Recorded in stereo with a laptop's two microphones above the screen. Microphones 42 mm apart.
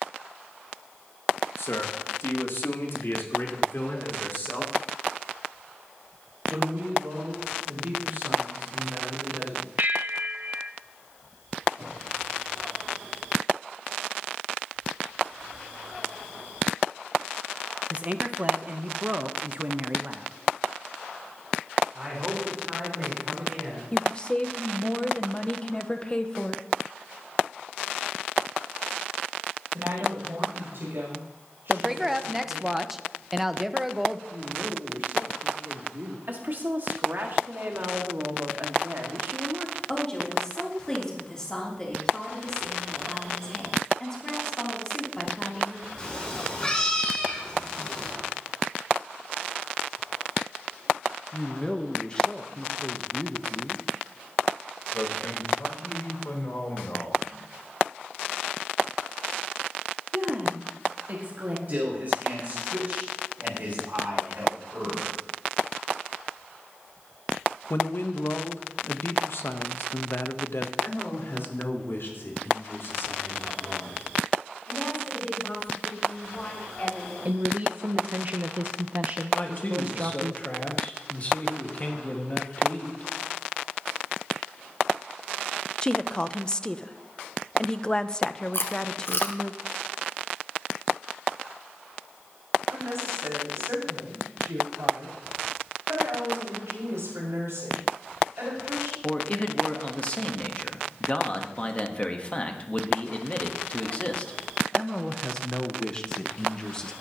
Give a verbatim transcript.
Sir, do you assume me to be as great a villain as yourself? When we go the deeper silence in the desert. His anchor fled, and he broke into a merry laugh. I hope the time may come again. You have saved me more than money can ever pay for. And I don't want you to go. She'll bring her up next watch, and I'll give her a gold. As Priscilla scratched the name out of the rollbook again, she remarked, Ojo was so pleased with this song that he taught her to sing while in his hand, and Scraps followed suit by clapping. You know yourself, you play beautifully. The Kentucky phenomenon. Good, exclaimed. Still his hands twitched and his eye held her. When the wind lulled, a deeper silence than that of the desert. Emerald has no wish to injure society outright. And as it is not speaking quite evident. And relieved from the tension of his confession. I too was dropping trash and see if we can't get enough to eat. She had called him Steva, and he glanced at her with gratitude and moved. Unnecessary, certainly, she replied. But I was a genius for nursing. Or if it were of the same nature, God, by that very fact, would be admitted to exist. Emerald has no wish to injure society.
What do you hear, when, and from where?
1.6 s a man speaking: 65° left (ahead or behind), 1.5 m; by 4.7 s 50° left (ahead or behind), 5 m
6.5 s a man speaking: 50° right (ahead or behind), 5 m
9.8 s a bell: 45° right (ahead or behind), 0.6 m
11.8 s a whoosh: 45° right (ahead or behind), 3.5 m
17.9 s a man speaking: 35° right (ahead or behind), 0.8 m
21.9 s a man speaking: 25° right (ahead or behind), 3.5 m
23.9 s a woman speaking: 25° left (ahead or behind), 0.9 m
29.7 s a woman speaking: 60° right (ahead or behind), 7 m
31.7 s a woman speaking: 10° right (ahead or behind), 1.0 m
34.3 s a man speaking: 45° right (ahead or behind), 3 m
36.3 s a woman speaking: 50° right (ahead or behind), 1.7 m
39.9 s a woman speaking: 15° left (ahead or behind), 3 m
46.0 s a cat meowing: 20° left (ahead or behind), 3.5 m
51.3 s a man speaking: 20° left (ahead or behind), 0.9 m
54.9 s a man speaking: 65° left (ahead or behind), 3.5 m
60.1 s a woman speaking: 50° right (ahead or behind), 1.6 m
61.7 s a man speaking: 40° right (ahead or behind), 6 m
67.7 s a man speaking: 60° left (ahead or behind), 0.9 m
70.8 s a man speaking: 65° left (ahead or behind), 4 m
74.7 s a woman speaking: 40° left (ahead or behind), 4.5 m
77.2 s a woman speaking: 45° right (ahead or behind), 0.7 m
79.3 s a man speaking: 35° left (ahead or behind), 1.6 m
85.8 s a woman speaking: 20° left (ahead or behind), 0.7 m
88.5 s chewing: 60° left (ahead or behind), 1.1 m
92.7 s a woman speaking: 80° right, 5.5 m
99.0 s a man speaking: 30° left (ahead or behind), 1.1 m
104.7 s a man speaking: 15° left (ahead or behind), 0.9 m